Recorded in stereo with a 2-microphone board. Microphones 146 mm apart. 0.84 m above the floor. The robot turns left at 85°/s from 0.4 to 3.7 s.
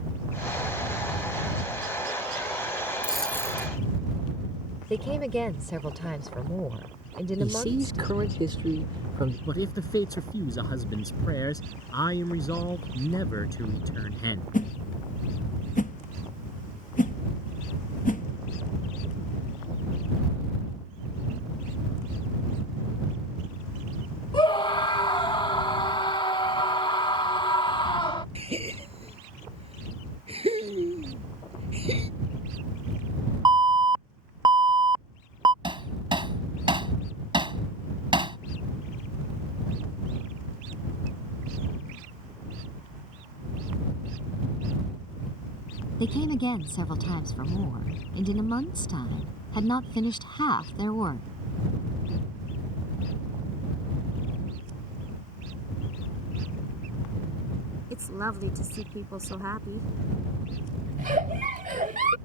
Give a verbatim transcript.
They came again several times for more, and in he a month... He sees current history from... But if the fates refuse a husband's prayers, I am resolved never to return hence. They came again several times for more, and in a month's time had not finished half their work. It's lovely to see people so happy.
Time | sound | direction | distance
3.0 | a dropped coin | 165° right | ?
4.9 | a woman speaking | centre (ahead or behind) | ?
7.4 | a man speaking | 35° right (ahead or behind) | ?
9.5 | a man speaking | 25° left (ahead or behind) | ?
14.5 | a whoosh | 65° left (ahead or behind) | ?
24.3 | a scream | 35° left (ahead or behind) | ?
28.4 | a gasp | 45° right (ahead or behind) | ?
33.5 | an alarm | 30° right (ahead or behind) | ?
35.6 | hammering | 35° right (ahead or behind) | ?
46.0 | a woman speaking | 30° left (ahead or behind) | ?
57.9 | a woman speaking | 20° right (ahead or behind) | ?
61.0 | a giggle | 60° right (ahead or behind) | ?